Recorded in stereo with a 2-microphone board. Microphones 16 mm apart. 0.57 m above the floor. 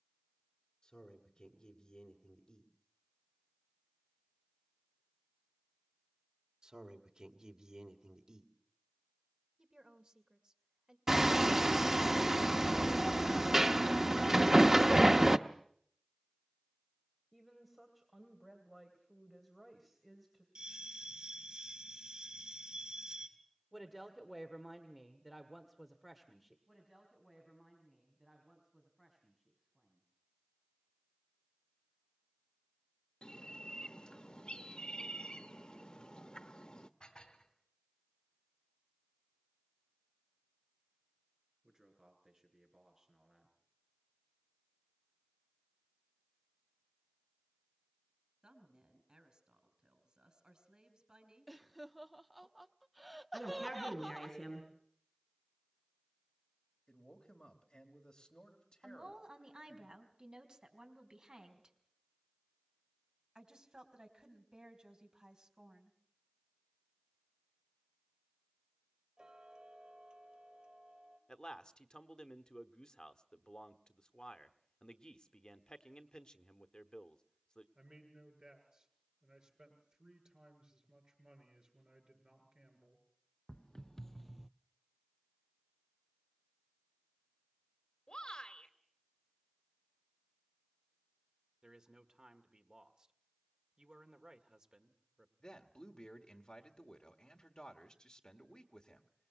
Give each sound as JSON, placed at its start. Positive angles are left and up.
{"t": 0.8, "sound": "a man speaking", "side_deg": 55, "distance_m": 2.5}
{"t": 6.6, "sound": "a man speaking", "side_deg": -60, "distance_m": 2.5}
{"t": 9.6, "sound": "a woman speaking", "side_deg": -65, "distance_m": 2.5}
{"t": 11.1, "sound": "hammering", "side_deg": -35, "distance_m": 0.8}
{"t": 17.3, "sound": "a woman speaking", "side_deg": 0, "distance_m": 3.0}
{"t": 20.6, "sound": "a bell", "side_deg": -65, "distance_m": 4.0}
{"t": 23.7, "sound": "a woman speaking", "side_deg": 0, "distance_m": 1.5}
{"t": 26.7, "sound": "a woman speaking", "side_deg": -10, "distance_m": 3.5}
{"t": 33.2, "sound": "a bird", "side_deg": 65, "distance_m": 0.7}
{"t": 37.0, "sound": "dishes clattering", "side_deg": 70, "distance_m": 3.0}
{"t": 41.6, "sound": "a man speaking", "side_deg": -35, "distance_m": 7.0}
{"t": 48.4, "sound": "a woman speaking", "side_deg": -65, "distance_m": 4.0}
{"t": 51.5, "sound": "laughter", "side_deg": -10, "distance_m": 0.7}
{"t": 53.3, "sound": "a woman speaking", "side_deg": 15, "distance_m": 5.5}
{"t": 56.9, "sound": "a man speaking", "side_deg": 65, "distance_m": 2.5}
{"t": 58.8, "sound": "a woman speaking", "side_deg": -55, "distance_m": 4.0}
{"t": 63.4, "sound": "a woman speaking", "side_deg": -55, "distance_m": 4.0}
{"t": 69.2, "sound": "ticking", "side_deg": -70, "distance_m": 3.0}
{"t": 71.3, "sound": "a man speaking", "side_deg": 50, "distance_m": 1.1}
{"t": 77.8, "sound": "a man speaking", "side_deg": -55, "distance_m": 8.5}
{"t": 83.5, "sound": "footsteps", "side_deg": 45, "distance_m": 1.0}
{"t": 88.1, "sound": "a shout", "side_deg": 60, "distance_m": 3.0}
{"t": 91.6, "sound": "a man speaking", "side_deg": -60, "distance_m": 1.7}
{"t": 95.4, "sound": "a man speaking", "side_deg": 55, "distance_m": 1.9}